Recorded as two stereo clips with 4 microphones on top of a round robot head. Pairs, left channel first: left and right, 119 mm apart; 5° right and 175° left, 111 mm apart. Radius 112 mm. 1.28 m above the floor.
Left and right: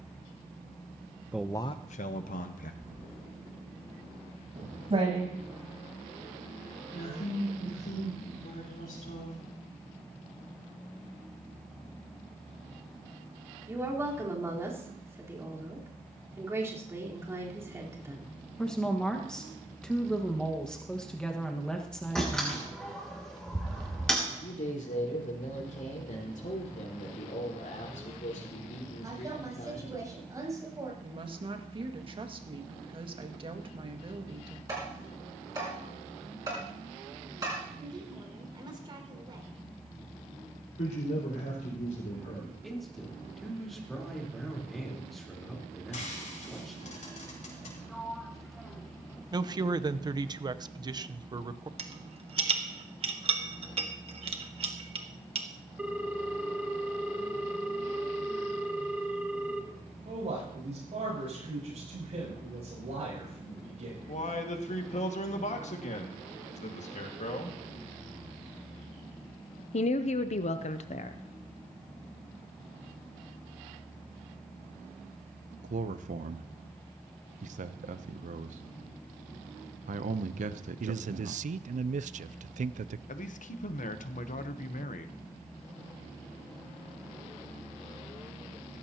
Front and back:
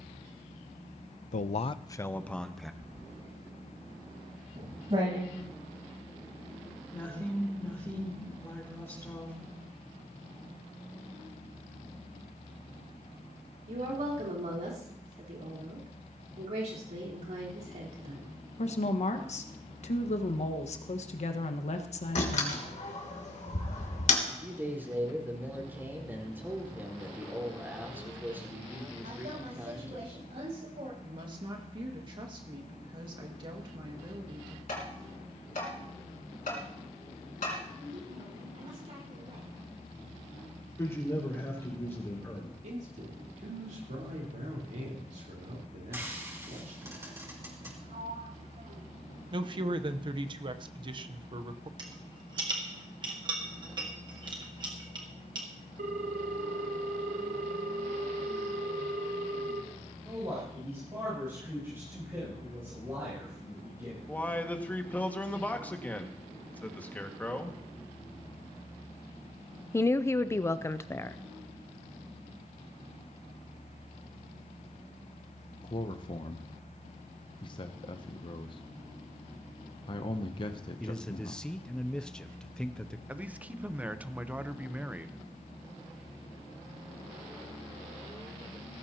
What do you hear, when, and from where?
1.3 s a man speaking: 10° right, 0.6 m; by 2.7 s 85° left, 1.3 m
2.8 s writing: 135° right, 10 m
6.9 s a woman speaking: 55° left, 3.5 m
13.7 s a woman speaking: 160° right, 4 m
18.6 s a woman speaking: 5° left, 1.6 m
22.1 s a door slam: 5° left, 3 m
24.3 s a man speaking: 100° left, 4.5 m
29.0 s a woman speaking: 150° right, 9 m
31.0 s a woman speaking: 135° right, 2 m
34.7 s tapping: 25° right, 4 m
37.8 s a woman speaking: 140° right, 5.5 m
40.8 s a man speaking: 60° left, 4.5 m
42.6 s a man speaking: straight behind, 4 m
45.9 s frying: 105° left, 5 m
47.9 s a sliding door: straight behind, 1.3 m
49.3 s a woman speaking: 145° right, 0.9 m
51.8 s a rattle: 130° right, 1.6 m
55.8 s a ringtone: 170° right, 1.3 m
60.0 s a man speaking: 120° right, 7.5 m
64.1 s a man speaking: 70° left, 1.9 m
69.7 s a woman speaking: 60° left, 0.6 m
75.6 s a man speaking: 60° right, 0.7 m
80.8 s a man speaking: 90° right, 0.5 m
83.1 s a man speaking: 95° left, 1.0 m